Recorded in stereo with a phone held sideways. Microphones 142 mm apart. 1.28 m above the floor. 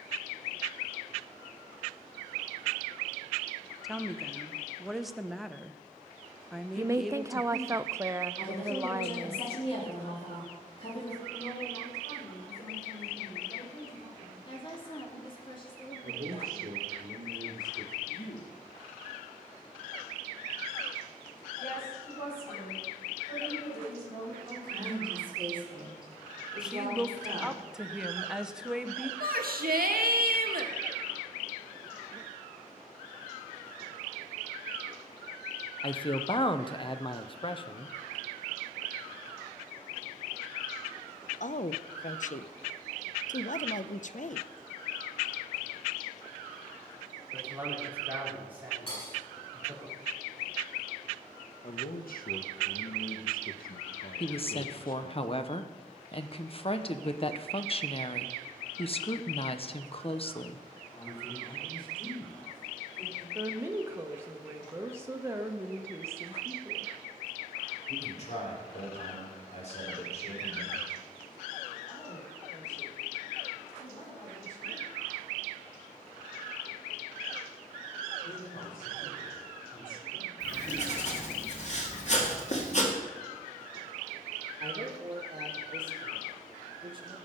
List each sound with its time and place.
3.8 s a woman speaking: centre (ahead or behind), 0.7 m
6.8 s a woman speaking: 20° right (ahead or behind), 0.5 m
8.4 s a woman speaking: 40° left (ahead or behind), 3 m
11.3 s a woman speaking: 50° left (ahead or behind), 7 m
14.4 s a woman speaking: 35° left (ahead or behind), 2.5 m
16.0 s a man speaking: 75° right (ahead or behind), 3.5 m
18.1 s a man speaking: 85° left, 1.8 m
21.6 s a woman speaking: 75° left (ahead or behind), 7 m
24.4 s a woman speaking: 35° right (ahead or behind), 4 m
26.6 s a woman speaking: 5° right (ahead or behind), 0.7 m
29.2 s a shout: 85° right, 1.6 m
35.8 s a man speaking: 35° left (ahead or behind), 0.7 m
41.4 s a woman speaking: 60° left (ahead or behind), 0.5 m
47.3 s a man speaking: 10° right (ahead or behind), 4.5 m
48.9 s breaking glass: 40° left (ahead or behind), 7 m
51.6 s a man speaking: 75° left (ahead or behind), 1.1 m
54.2 s a woman speaking: 40° left (ahead or behind), 0.8 m
60.9 s a man speaking: 35° left (ahead or behind), 3 m
63.4 s a woman speaking: 15° right (ahead or behind), 1.0 m
67.9 s a man speaking: 50° left (ahead or behind), 4.5 m
71.9 s a woman speaking: 55° left (ahead or behind), 3.5 m
78.2 s a man speaking: 70° left (ahead or behind), 4 m
80.4 s writing: 50° left (ahead or behind), 2 m
84.6 s a man speaking: 35° right (ahead or behind), 2 m